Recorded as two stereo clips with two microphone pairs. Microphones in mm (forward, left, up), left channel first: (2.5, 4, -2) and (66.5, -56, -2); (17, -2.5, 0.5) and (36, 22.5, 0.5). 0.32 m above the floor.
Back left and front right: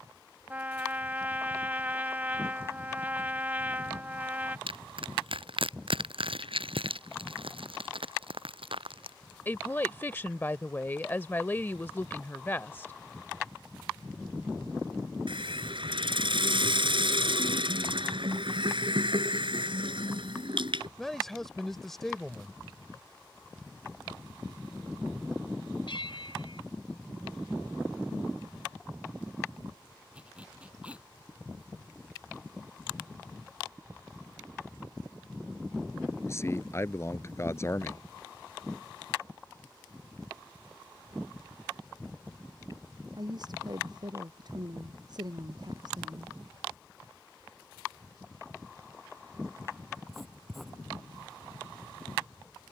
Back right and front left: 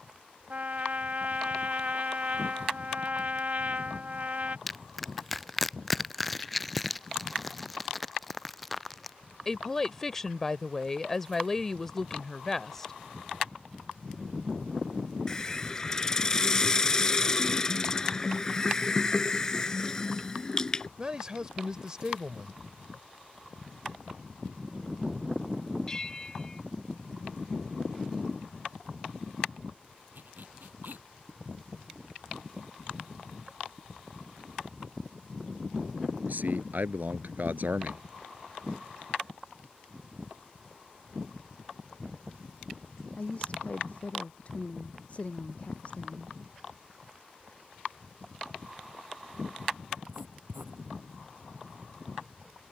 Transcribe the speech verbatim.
A polite fiction, by the way, as my lady was looking her best. Manny's husband is the stableman. See, I belong to God's army. I used to play the fiddle between them, sitting on the capstan.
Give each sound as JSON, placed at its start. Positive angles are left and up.
{"t": 0.5, "sound": "a trumpet", "azimuth_deg": 20}
{"t": 4.7, "sound": "crushing", "azimuth_deg": -40}
{"t": 9.4, "sound": "a woman speaking", "azimuth_deg": 170}
{"t": 15.3, "sound": "a hiss", "azimuth_deg": -55}
{"t": 21.0, "sound": "a man speaking", "azimuth_deg": 50}
{"t": 25.9, "sound": "a bell", "azimuth_deg": 160}
{"t": 30.1, "sound": "a zipper", "azimuth_deg": 35}
{"t": 36.3, "sound": "a man speaking", "azimuth_deg": 80}
{"t": 43.2, "sound": "a woman speaking", "azimuth_deg": -80}
{"t": 50.0, "sound": "writing", "azimuth_deg": 45}